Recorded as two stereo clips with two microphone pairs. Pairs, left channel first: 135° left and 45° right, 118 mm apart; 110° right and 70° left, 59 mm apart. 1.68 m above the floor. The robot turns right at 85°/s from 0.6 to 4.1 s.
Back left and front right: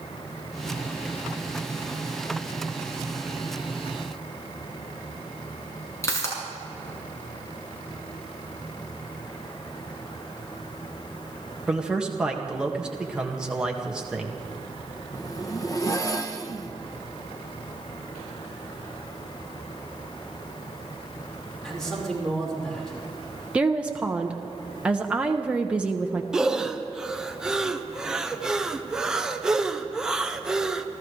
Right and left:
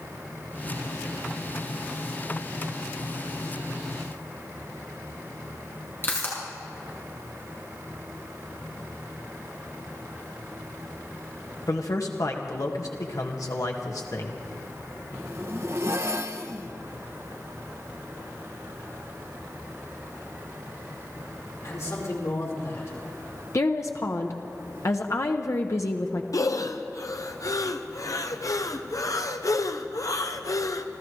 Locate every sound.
6.0 s a pop: 160° right, 6 m
11.7 s a man speaking: 130° right, 1.9 m
15.1 s a zipper: 80° left, 0.9 m
21.6 s a man speaking: 140° right, 5 m
23.5 s a woman speaking: 125° right, 1.0 m
26.3 s breathing: 130° right, 0.8 m